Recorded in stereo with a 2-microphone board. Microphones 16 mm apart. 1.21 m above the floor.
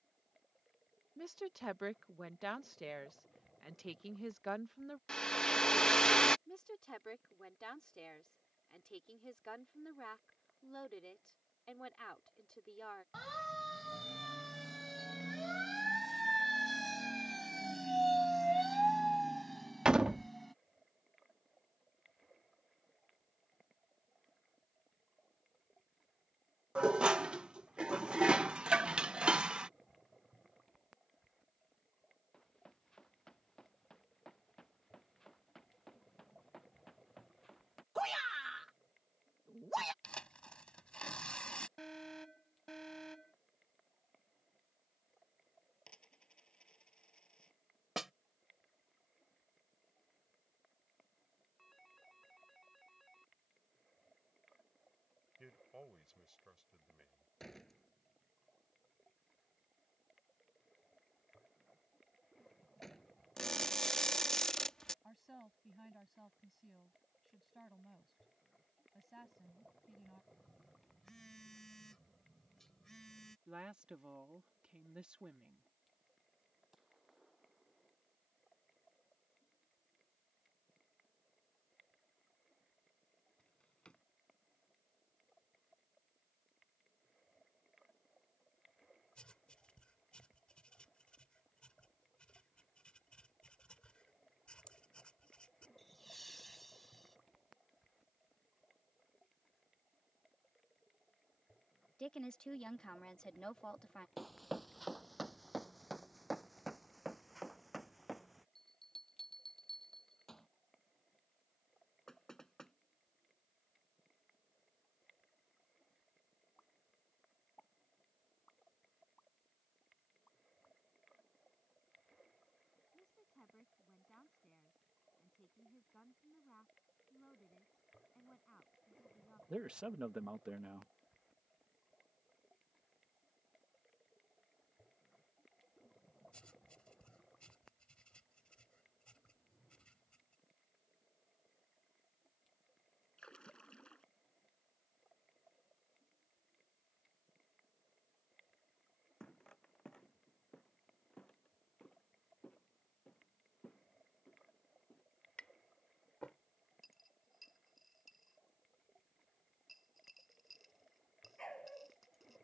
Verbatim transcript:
Mister Tebrick went downstairs, and taking his gun from the Mister Tebrick went downstairs, and taking his gun from the rack, loaded it, and went out into the yard. He had always mistrusted the man. Our self behind our self concealed should startle most. Assassin feeding our... Last of all came the swimming. Dick and his two young comrades had no fault to find. Mister Tebrick went downstairs, and taking his gun from the rack, loaded it, and went out into the yard. There are seven of them out there now.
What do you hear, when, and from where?
1.2 s a woman speaking: 15° right (ahead or behind)
5.1 s a hair dryer: 50° left (ahead or behind)
6.5 s a woman speaking: 50° left (ahead or behind)
13.1 s a siren: 5° left (ahead or behind); by 20.5 s 15° left (ahead or behind)
19.9 s a door slam: 55° right (ahead or behind)
26.8 s dishes clattering: 70° right (ahead or behind)
32.3 s running footsteps: 45° left (ahead or behind); by 37.9 s 10° left (ahead or behind)
38.0 s a shout: 15° right (ahead or behind)
40.0 s tearing paper: 85° left
41.8 s an alarm: 30° left (ahead or behind)
45.9 s a dropped coin: 80° left
48.0 s a snare drum: 15° right (ahead or behind)
51.6 s a phone ringing: 15° left (ahead or behind)
55.4 s a man speaking: 25° right (ahead or behind)
57.4 s a door slam: 20° left (ahead or behind)
63.4 s crushing: 40° left (ahead or behind)
65.0 s a woman speaking: 5° left (ahead or behind)
70.3 s a phone buzzing: 25° left (ahead or behind)
73.5 s a woman speaking: 80° right
76.7 s a gunshot: 15° right (ahead or behind)
83.4 s a drawer: 75° left (ahead or behind)
89.2 s writing: 85° left
95.8 s laughter: 10° left (ahead or behind)
102.0 s a woman speaking: 50° left (ahead or behind)
104.2 s running footsteps: 5° left (ahead or behind); by 108.5 s centre (ahead or behind)
108.5 s a bell: 30° left (ahead or behind)
112.1 s knocking: 35° left (ahead or behind)
116.6 s a pop: 70° left (ahead or behind)
122.9 s a woman speaking: 30° left (ahead or behind)
129.5 s a man speaking: 75° right (ahead or behind)
136.3 s writing: 80° left
139.4 s a whoosh: 5° left (ahead or behind)
143.2 s a splash: 70° left (ahead or behind)
149.2 s footsteps: 55° left (ahead or behind); by 155.0 s 80° left
155.4 s tapping: 85° left
156.8 s a dropped coin: centre (ahead or behind)
161.4 s a dog barking: 55° left (ahead or behind)